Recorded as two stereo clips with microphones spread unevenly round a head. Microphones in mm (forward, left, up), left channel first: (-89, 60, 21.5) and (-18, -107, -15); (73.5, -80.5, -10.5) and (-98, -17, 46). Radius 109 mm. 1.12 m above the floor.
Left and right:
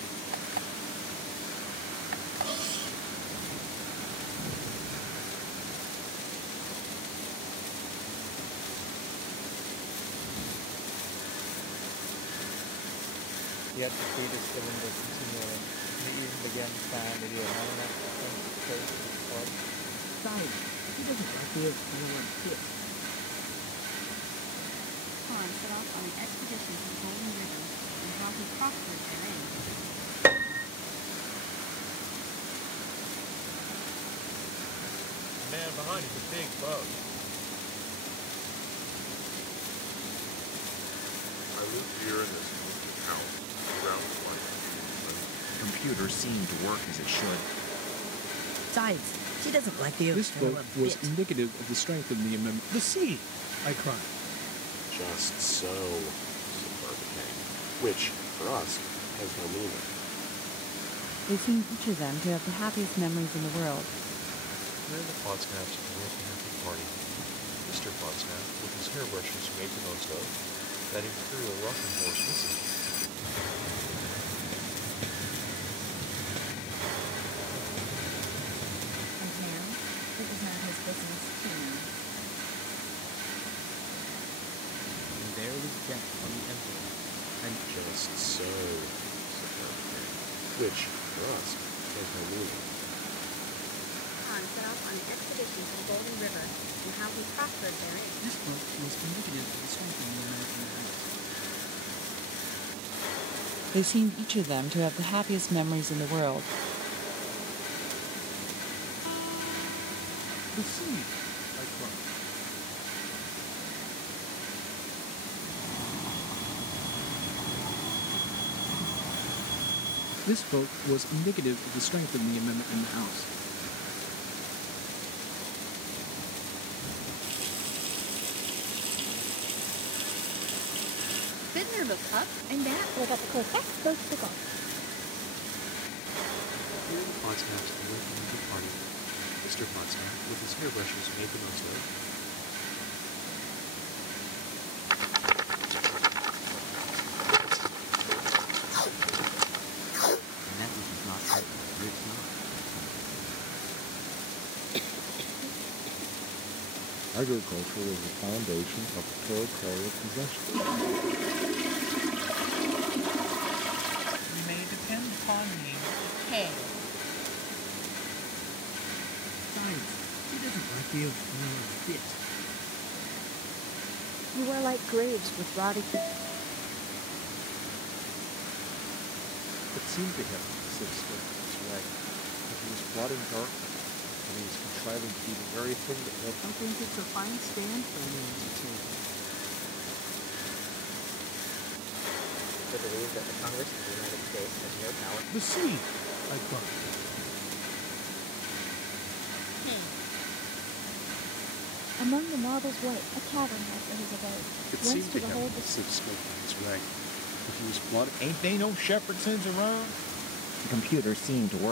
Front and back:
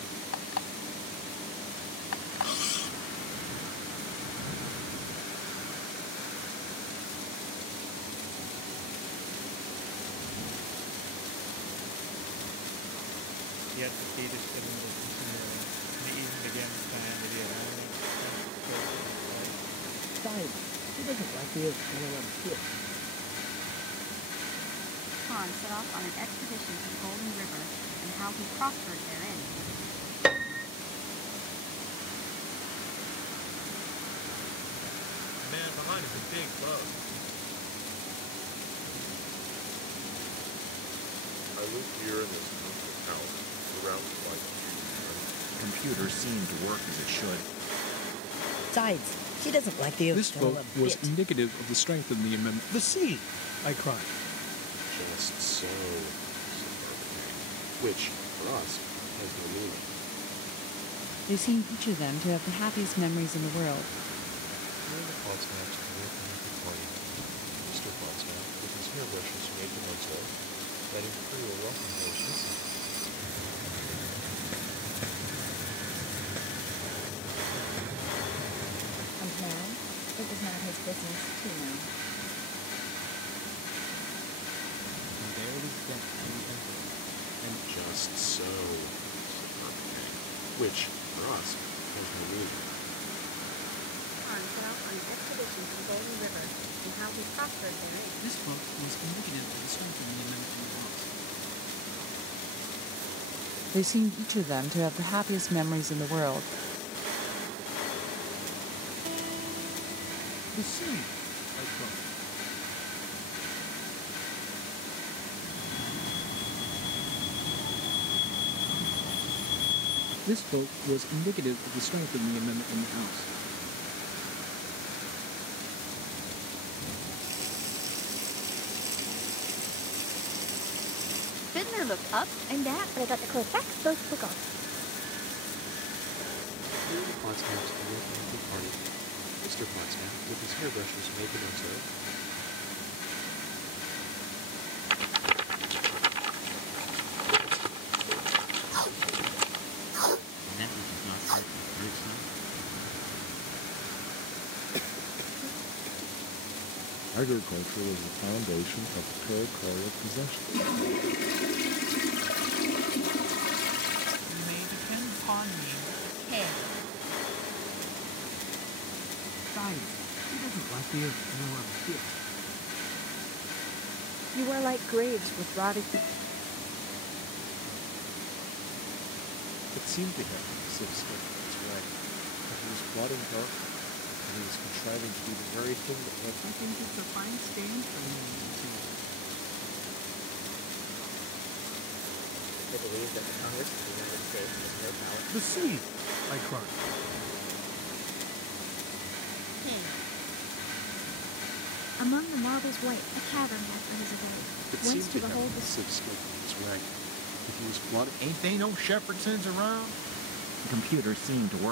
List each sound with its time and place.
0.3 s an alarm clock: 15° right
2.4 s cutlery clinking: 5° left
13.8 s a man speaking: 175° right
20.2 s a man speaking: 75° left
25.3 s a woman speaking: 115° right
30.2 s a piano: 155° right
35.4 s a woman speaking: 20° left
41.5 s a man speaking: 110° left
45.5 s a man speaking: 115° left
48.7 s a man speaking: 60° right
50.1 s a man speaking: 20° right
52.7 s a man speaking: 40° right
54.9 s a man speaking: 170° right
61.3 s a woman speaking: 25° left
64.9 s a man speaking: 155° right
71.7 s a bell: 90° left
73.2 s a hiss: 120° right
79.2 s a woman speaking: 85° right
85.2 s a man speaking: 150° right
87.7 s a man speaking: 20° right
94.2 s a woman speaking: 120° left
98.2 s a man speaking: 20° right
103.7 s a woman speaking: 125° right
109.0 s a guitar: 100° left
110.5 s a man speaking: 40° left
115.5 s a fire alarm: 35° left
120.3 s a man speaking: 110° left
127.2 s a running tap: 130° right
131.4 s a woman speaking: 105° right
133.0 s a woman speaking: 110° right
136.9 s a man speaking: 110° left
144.9 s a rattle: 140° right
148.7 s tape being pulled: 130° left
150.5 s a man speaking: 35° left
154.7 s a cough: 125° right
157.1 s a man speaking: 20° left
160.5 s a toilet flushing: 25° left
164.3 s a woman speaking: 145° left
166.2 s a woman speaking: 155° right
169.5 s a man speaking: 60° left
174.3 s a woman speaking: 110° right
175.9 s a guitar: 15° left
179.8 s a man speaking: 20° left
186.4 s a woman speaking: 175° right
192.7 s a man speaking: 35° left
195.3 s a man speaking: 60° left
199.6 s a woman speaking: 125° left
202.0 s a woman speaking: straight ahead
204.7 s a man speaking: 130° left
208.2 s a man speaking: 160° left
210.6 s a man speaking: 165° left